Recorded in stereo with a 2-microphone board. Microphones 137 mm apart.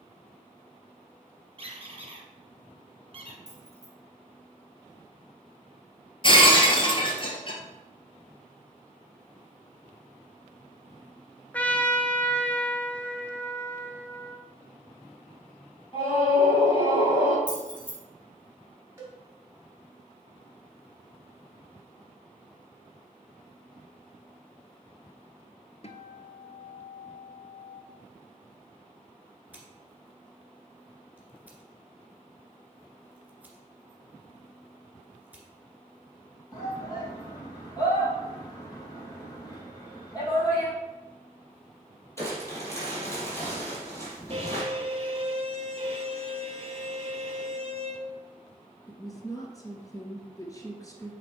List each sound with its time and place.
1.6 s a squeak: 45° right (ahead or behind), 1.3 m
3.5 s keys jangling: 25° left (ahead or behind), 1.8 m
6.2 s breaking glass: 40° left (ahead or behind), 1.2 m
11.5 s a trumpet: 10° left (ahead or behind), 0.7 m
15.9 s a scream: 40° left (ahead or behind), 2 m
17.5 s keys jangling: 10° left (ahead or behind), 2.5 m
19.0 s a cowbell: 20° right (ahead or behind), 1.8 m
25.8 s a guitar: 50° left (ahead or behind), 0.7 m
29.5 s scissors: 10° right (ahead or behind), 1.6 m
36.5 s a shout: 30° left (ahead or behind), 2.5 m
42.2 s crumpling: 20° left (ahead or behind), 3 m
44.3 s a violin: 45° right (ahead or behind), 0.9 m
48.9 s a woman speaking: 25° left (ahead or behind), 1.4 m